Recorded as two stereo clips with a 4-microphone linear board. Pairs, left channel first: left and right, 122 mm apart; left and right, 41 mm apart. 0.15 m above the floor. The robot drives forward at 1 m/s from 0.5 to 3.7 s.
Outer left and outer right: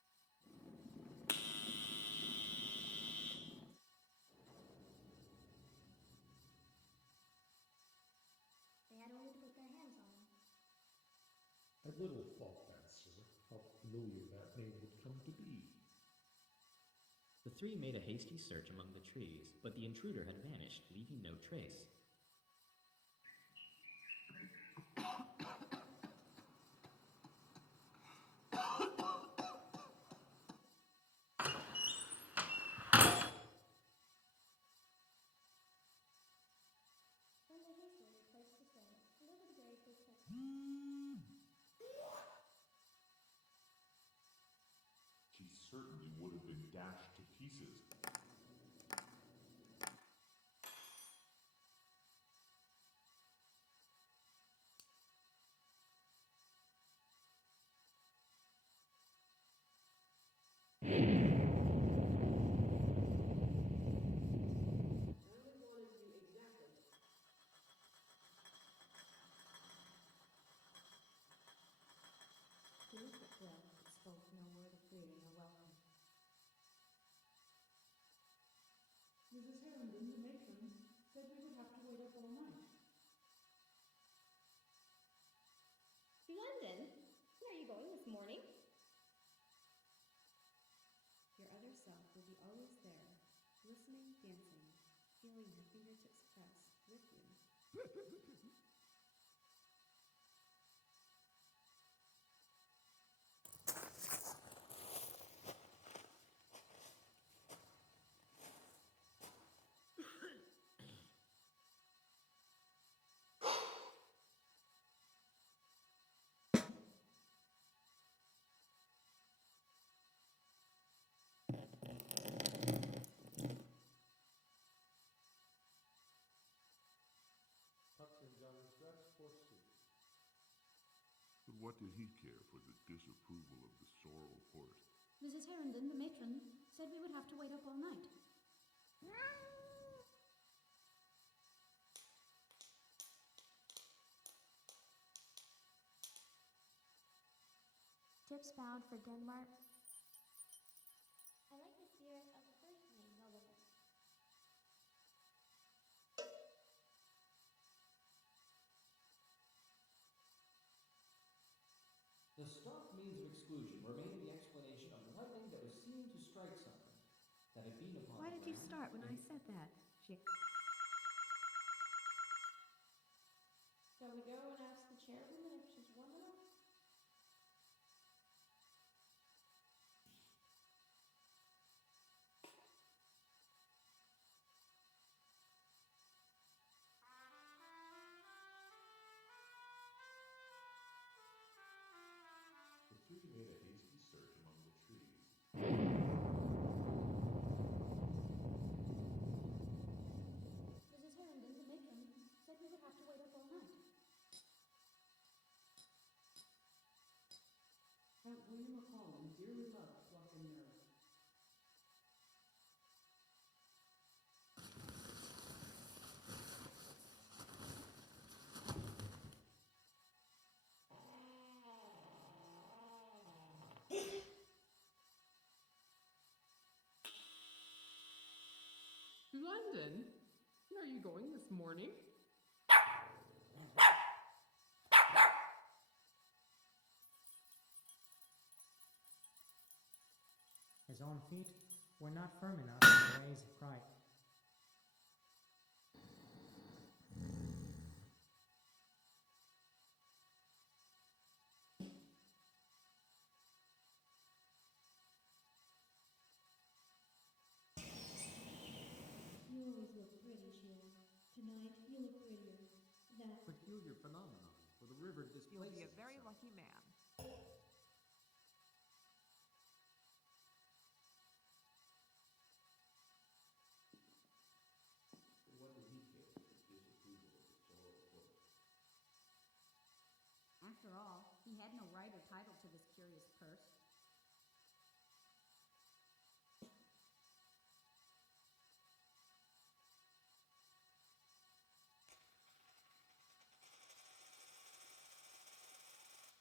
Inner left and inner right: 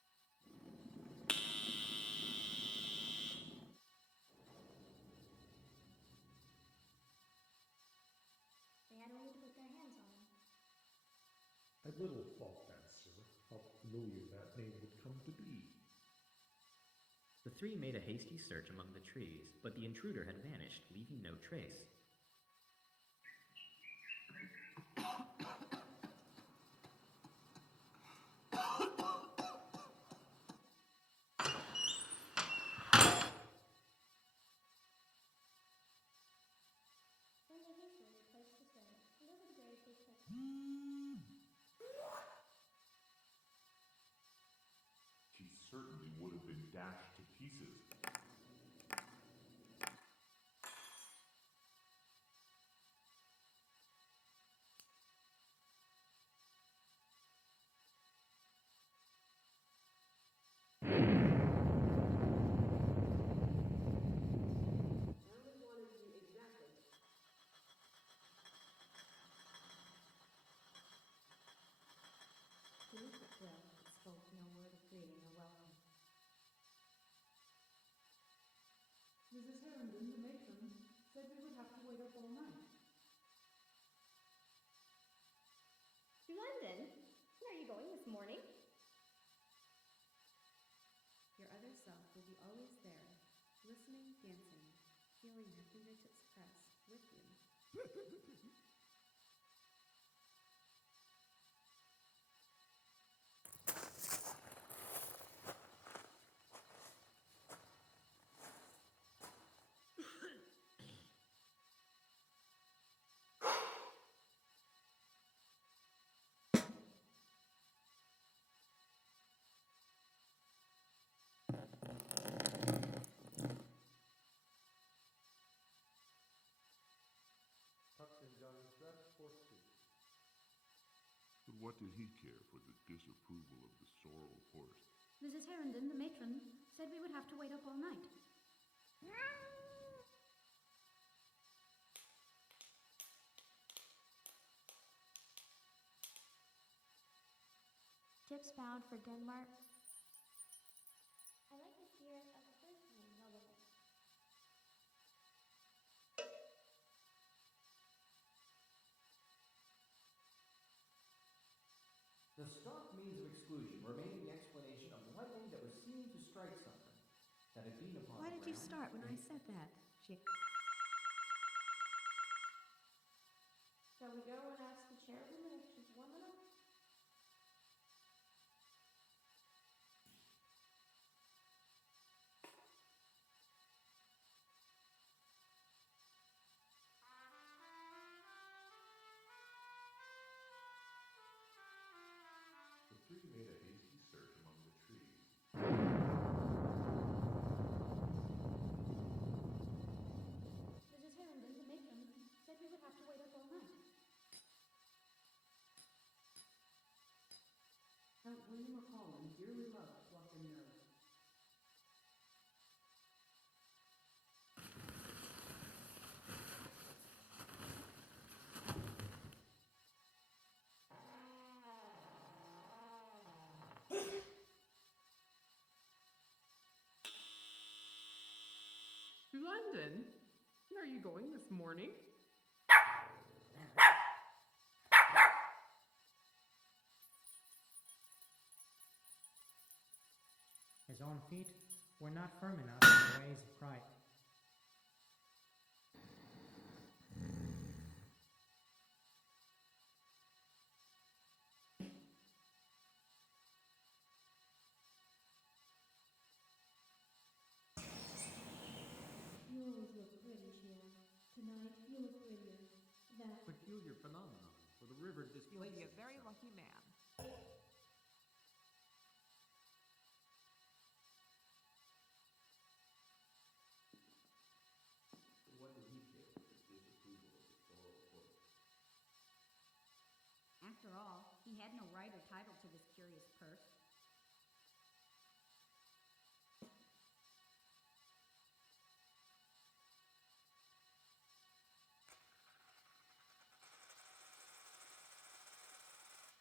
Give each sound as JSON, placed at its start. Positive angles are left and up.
{"t": 1.3, "sound": "a bell", "side_deg": 25, "distance_m": 2.5}
{"t": 4.3, "sound": "an explosion", "side_deg": 15, "distance_m": 6.5}
{"t": 8.9, "sound": "a woman speaking", "side_deg": -10, "distance_m": 3.5}
{"t": 11.8, "sound": "a man speaking", "side_deg": 55, "distance_m": 3.0}
{"t": 17.4, "sound": "a man speaking", "side_deg": -50, "distance_m": 2.0}
{"t": 23.2, "sound": "a bird", "side_deg": 40, "distance_m": 2.0}
{"t": 25.0, "sound": "a cough", "side_deg": 5, "distance_m": 1.4}
{"t": 31.4, "sound": "a door slam", "side_deg": -15, "distance_m": 1.2}
{"t": 37.5, "sound": "a woman speaking", "side_deg": 25, "distance_m": 4.5}
{"t": 40.3, "sound": "a phone buzzing", "side_deg": 5, "distance_m": 1.3}
{"t": 41.8, "sound": "a shout", "side_deg": 70, "distance_m": 6.0}
{"t": 45.3, "sound": "a man speaking", "side_deg": 50, "distance_m": 5.5}
{"t": 47.9, "sound": "tapping", "side_deg": 35, "distance_m": 0.7}
{"t": 50.6, "sound": "cutlery clinking", "side_deg": 80, "distance_m": 5.0}
{"t": 54.8, "sound": "a finger snap", "side_deg": 40, "distance_m": 1.9}
{"t": 60.8, "sound": "an explosion", "side_deg": -75, "distance_m": 0.7}
{"t": 65.2, "sound": "a woman speaking", "side_deg": -80, "distance_m": 6.5}
{"t": 66.9, "sound": "a rattle", "side_deg": 20, "distance_m": 8.0}
{"t": 72.9, "sound": "a woman speaking", "side_deg": 35, "distance_m": 6.5}
{"t": 79.3, "sound": "a woman speaking", "side_deg": -60, "distance_m": 6.5}
{"t": 86.3, "sound": "a woman speaking", "side_deg": -55, "distance_m": 3.5}
{"t": 91.4, "sound": "a woman speaking", "side_deg": -60, "distance_m": 3.5}
{"t": 97.7, "sound": "laughter", "side_deg": -10, "distance_m": 1.4}
{"t": 103.5, "sound": "footsteps", "side_deg": -45, "distance_m": 0.6}
{"t": 110.0, "sound": "a cough", "side_deg": 10, "distance_m": 1.6}
{"t": 113.4, "sound": "breathing", "side_deg": -50, "distance_m": 1.9}
{"t": 116.5, "sound": "a snare drum", "side_deg": -5, "distance_m": 0.6}
{"t": 121.5, "sound": "dripping", "side_deg": -75, "distance_m": 1.0}
{"t": 128.0, "sound": "a man speaking", "side_deg": 55, "distance_m": 4.5}
{"t": 131.5, "sound": "a man speaking", "side_deg": -15, "distance_m": 1.0}
{"t": 135.2, "sound": "a woman speaking", "side_deg": -40, "distance_m": 2.0}
{"t": 139.0, "sound": "a cat meowing", "side_deg": 30, "distance_m": 1.0}
{"t": 141.9, "sound": "a pop", "side_deg": -35, "distance_m": 3.0}
{"t": 148.3, "sound": "a woman speaking", "side_deg": -25, "distance_m": 1.5}
{"t": 149.6, "sound": "keys jangling", "side_deg": 70, "distance_m": 2.5}
{"t": 151.5, "sound": "a woman speaking", "side_deg": -5, "distance_m": 5.0}
{"t": 156.2, "sound": "a cowbell", "side_deg": -30, "distance_m": 1.4}
{"t": 162.4, "sound": "a man speaking", "side_deg": 60, "distance_m": 7.0}
{"t": 168.2, "sound": "a woman speaking", "side_deg": 10, "distance_m": 1.6}
{"t": 170.3, "sound": "a phone ringing", "side_deg": 30, "distance_m": 1.7}
{"t": 174.0, "sound": "a woman speaking", "side_deg": -60, "distance_m": 6.5}
{"t": 180.1, "sound": "a clunk", "side_deg": 70, "distance_m": 10.0}
{"t": 182.4, "sound": "a snare drum", "side_deg": 50, "distance_m": 3.0}
{"t": 187.0, "sound": "a trumpet", "side_deg": -10, "distance_m": 9.0}
{"t": 192.9, "sound": "a man speaking", "side_deg": 60, "distance_m": 7.0}
{"t": 195.5, "sound": "an explosion", "side_deg": -80, "distance_m": 1.3}
{"t": 200.9, "sound": "a woman speaking", "side_deg": -35, "distance_m": 5.5}
{"t": 204.3, "sound": "a clink", "side_deg": -40, "distance_m": 1.7}
{"t": 208.2, "sound": "a woman speaking", "side_deg": -55, "distance_m": 7.5}
{"t": 214.6, "sound": "crumpling", "side_deg": -35, "distance_m": 1.8}
{"t": 220.9, "sound": "a squeak", "side_deg": -55, "distance_m": 2.5}
{"t": 223.9, "sound": "a sneeze", "side_deg": 65, "distance_m": 3.5}
{"t": 227.0, "sound": "a bell", "side_deg": -10, "distance_m": 6.5}
{"t": 229.3, "sound": "a woman speaking", "side_deg": -40, "distance_m": 1.9}
{"t": 232.7, "sound": "a dog barking", "side_deg": -45, "distance_m": 1.0}
{"t": 237.0, "sound": "keys jangling", "side_deg": 45, "distance_m": 2.5}
{"t": 240.9, "sound": "a man speaking", "side_deg": 35, "distance_m": 2.0}
{"t": 242.8, "sound": "hammering", "side_deg": 0, "distance_m": 0.5}
{"t": 245.9, "sound": "snoring", "side_deg": 35, "distance_m": 1.0}
{"t": 251.8, "sound": "a snare drum", "side_deg": -40, "distance_m": 2.5}
{"t": 257.8, "sound": "a bird", "side_deg": -75, "distance_m": 5.0}
{"t": 259.5, "sound": "a woman speaking", "side_deg": 65, "distance_m": 5.0}
{"t": 263.5, "sound": "a man speaking", "side_deg": 30, "distance_m": 1.7}
{"t": 265.5, "sound": "a woman speaking", "side_deg": -10, "distance_m": 1.1}
{"t": 267.2, "sound": "a clunk", "side_deg": -50, "distance_m": 8.0}
{"t": 273.9, "sound": "footsteps", "side_deg": -85, "distance_m": 3.0}
{"t": 275.5, "sound": "a man speaking", "side_deg": 80, "distance_m": 8.0}
{"t": 280.6, "sound": "a woman speaking", "side_deg": 30, "distance_m": 1.5}
{"t": 286.6, "sound": "a snare drum", "side_deg": -55, "distance_m": 1.8}
{"t": 292.1, "sound": "a dropped coin", "side_deg": -70, "distance_m": 2.5}